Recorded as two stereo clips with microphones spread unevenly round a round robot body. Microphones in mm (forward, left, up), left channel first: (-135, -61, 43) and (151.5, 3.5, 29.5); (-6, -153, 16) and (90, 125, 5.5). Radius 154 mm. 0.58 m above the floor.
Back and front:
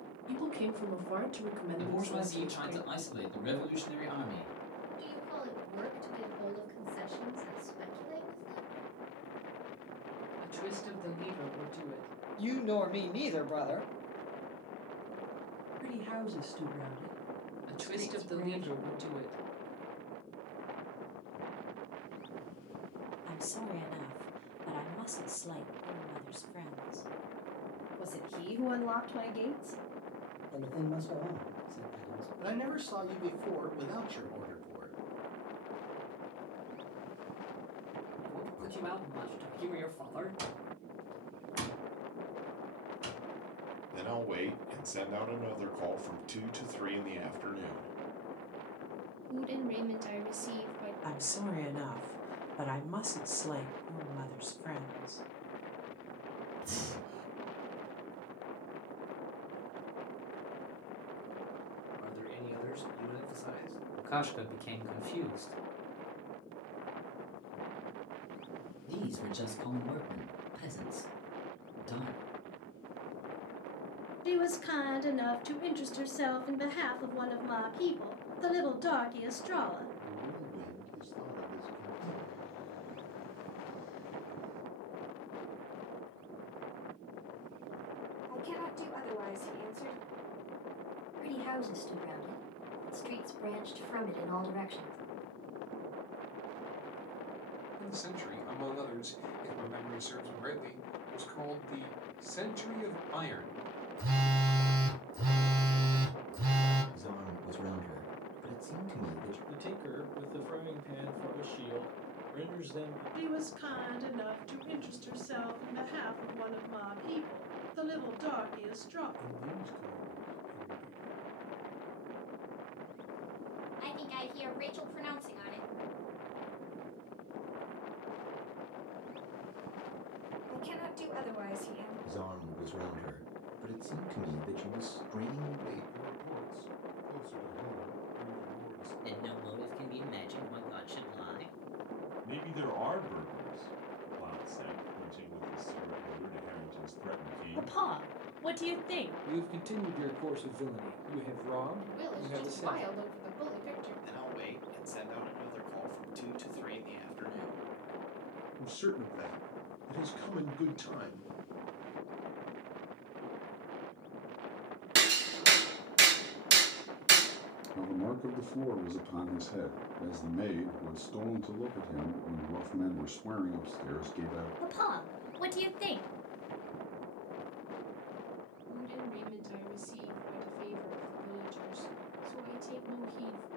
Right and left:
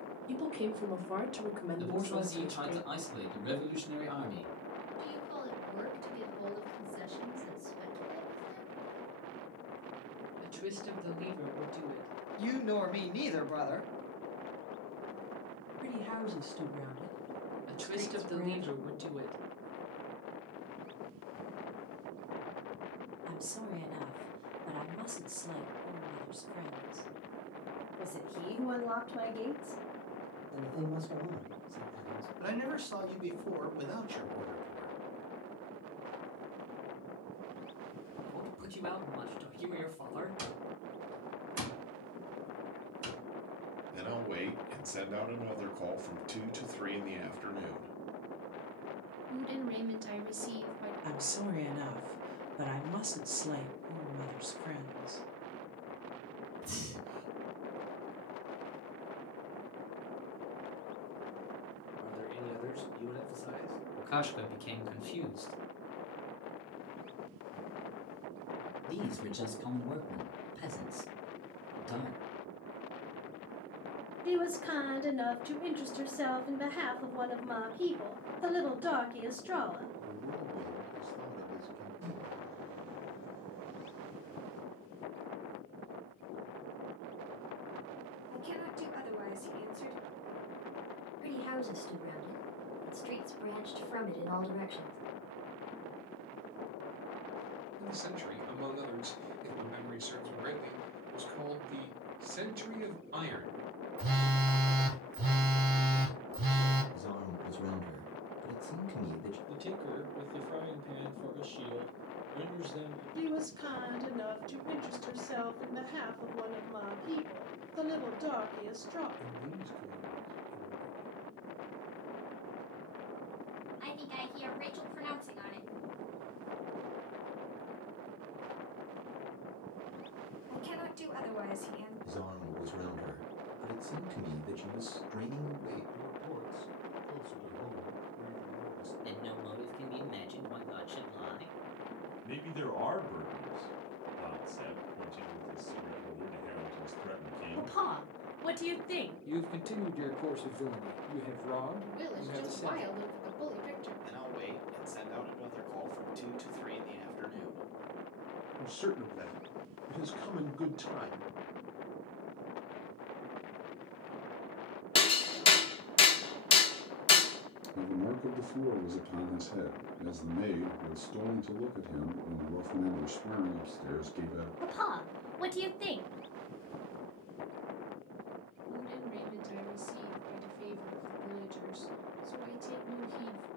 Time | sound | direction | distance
0.3 | a woman speaking | 10° left | 1.7 m
1.8 | a man speaking | 145° left | 1.9 m
5.0 | a woman speaking | 45° left | 2.5 m
10.4 | a woman speaking | 110° left | 0.9 m
12.4 | a woman speaking | 100° right | 0.9 m
15.8 | a woman speaking | 55° left | 2.5 m
17.7 | a woman speaking | 50° left | 0.9 m
23.3 | a woman speaking | 130° left | 0.9 m
28.0 | a woman speaking | 145° left | 0.7 m
30.5 | a man speaking | 125° left | 1.6 m
32.4 | a man speaking | 80° left | 1.1 m
38.2 | a man speaking | 95° left | 1.3 m
40.4 | an alarm clock | 45° left | 1.7 m
43.9 | a man speaking | 45° left | 0.8 m
49.3 | a woman speaking | 60° left | 0.7 m
51.0 | a woman speaking | 110° left | 0.9 m
56.6 | breathing | 50° left | 2.5 m
62.0 | a man speaking | 175° right | 1.6 m
64.0 | a man speaking | 85° right | 1.2 m
68.9 | a man speaking | 125° right | 1.9 m
74.2 | a woman speaking | 150° left | 0.9 m
80.0 | a man speaking | 40° left | 1.1 m
82.0 | a microwave | 150° left | 2 m
88.3 | a woman speaking | 115° left | 1.4 m
91.2 | a woman speaking | straight behind | 2.5 m
97.8 | a man speaking | 115° left | 1.4 m
104.0 | a phone buzzing | 65° left | 2 m
106.9 | a man speaking | 145° right | 2 m
109.5 | a man speaking | 75° left | 0.8 m
113.2 | a woman speaking | straight ahead | 1.2 m
119.2 | a man speaking | 25° left | 1.3 m
123.8 | a woman speaking | 165° left | 0.9 m
130.5 | a woman speaking | 75° left | 1.7 m
132.0 | a man speaking | 95° left | 1.7 m
135.9 | a man speaking | 145° right | 1.9 m
139.0 | a man speaking | 155° right | 0.7 m
142.2 | a man speaking | 60° right | 1.6 m
147.6 | a woman speaking | 120° right | 0.7 m
149.3 | a man speaking | 45° right | 0.8 m
151.8 | a woman speaking | 15° left | 1.4 m
154.0 | a man speaking | 160° left | 1.2 m
158.6 | a man speaking | 160° left | 0.7 m
164.9 | hammering | 35° right | 0.6 m
167.8 | a man speaking | 105° left | 0.7 m
174.6 | a woman speaking | 165° left | 0.6 m
178.7 | a woman speaking | 20° left | 2 m